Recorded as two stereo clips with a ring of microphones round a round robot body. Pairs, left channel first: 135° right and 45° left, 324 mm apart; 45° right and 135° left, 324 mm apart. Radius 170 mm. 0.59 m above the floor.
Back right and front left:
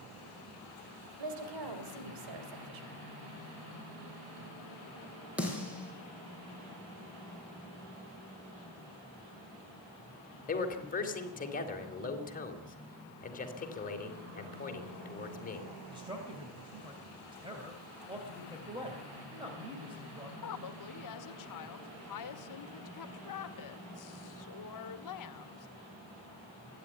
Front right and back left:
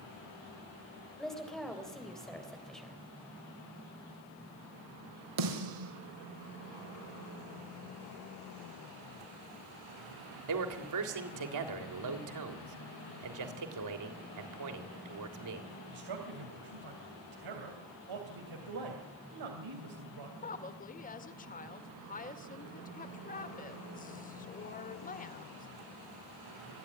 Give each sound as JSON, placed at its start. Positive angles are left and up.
{"t": 1.2, "sound": "a woman speaking", "azimuth_deg": 45, "distance_m": 3.5}
{"t": 5.4, "sound": "a snare drum", "azimuth_deg": 130, "distance_m": 4.5}
{"t": 10.5, "sound": "a man speaking", "azimuth_deg": 160, "distance_m": 3.5}
{"t": 15.9, "sound": "a man speaking", "azimuth_deg": 120, "distance_m": 3.5}
{"t": 20.4, "sound": "a woman speaking", "azimuth_deg": -110, "distance_m": 1.7}